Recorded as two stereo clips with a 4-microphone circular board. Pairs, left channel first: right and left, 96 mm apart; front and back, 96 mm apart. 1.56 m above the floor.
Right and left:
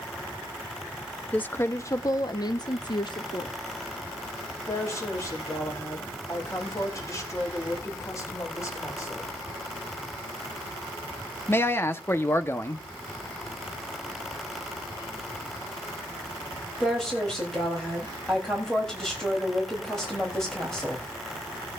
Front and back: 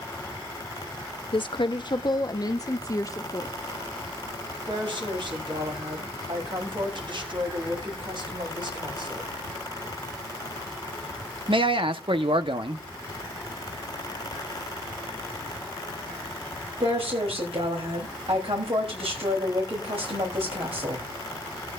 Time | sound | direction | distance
1.3 | a woman speaking | 15° right | 0.7 m
4.7 | a woman speaking | 150° right | 4 m
11.5 | a man speaking | 155° right | 1.0 m
16.8 | a woman speaking | 175° right | 3 m